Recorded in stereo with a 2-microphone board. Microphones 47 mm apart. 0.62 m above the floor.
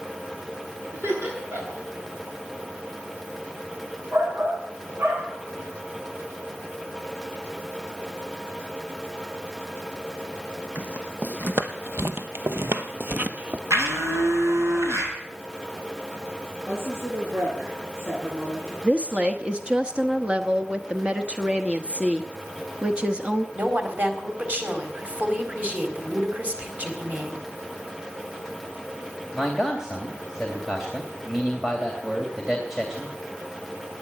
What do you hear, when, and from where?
0.9 s laughter: 55° right (ahead or behind), 9.5 m
4.1 s a shout: 55° right (ahead or behind), 3.5 m
10.8 s footsteps: 35° right (ahead or behind), 2.5 m; by 13.6 s 25° right (ahead or behind), 1.2 m
13.7 s a blender: 80° right, 4.5 m
16.7 s a woman speaking: 60° right (ahead or behind), 8.5 m
18.8 s a woman speaking: 25° right (ahead or behind), 1.0 m
23.6 s a woman speaking: 35° right (ahead or behind), 4 m
29.3 s a man speaking: 10° right (ahead or behind), 3 m